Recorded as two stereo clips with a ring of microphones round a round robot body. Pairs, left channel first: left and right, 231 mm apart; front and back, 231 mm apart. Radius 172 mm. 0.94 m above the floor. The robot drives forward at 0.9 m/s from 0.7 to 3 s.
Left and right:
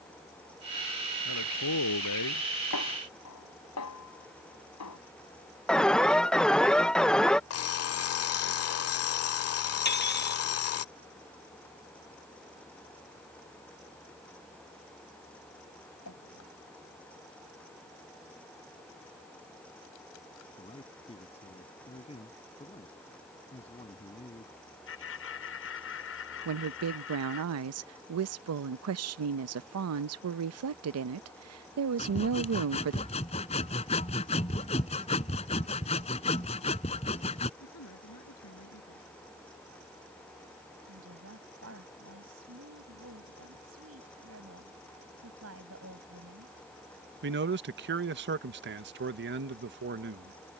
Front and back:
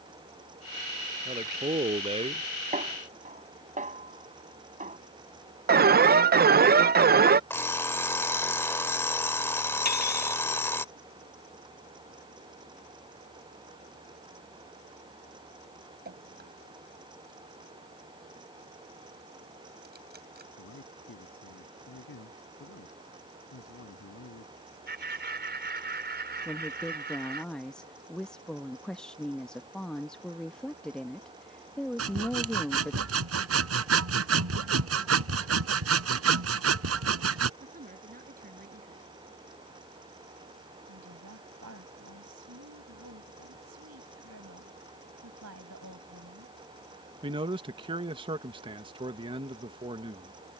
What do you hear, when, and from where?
1.2 s a man speaking: 115° left; by 2.5 s 120° left
2.7 s a snare drum: 120° left; by 5.0 s 125° left
5.7 s an alarm: 175° left
7.5 s an alarm clock: 80° left
9.8 s cutlery clinking: 45° left
16.1 s dripping: 135° left
20.6 s a man speaking: 25° left
24.9 s laughter: 135° left
26.4 s a woman speaking: 85° right
32.0 s sawing: 165° left
37.6 s a woman speaking: 130° left
40.9 s a woman speaking: 140° right
47.2 s a man speaking: 115° right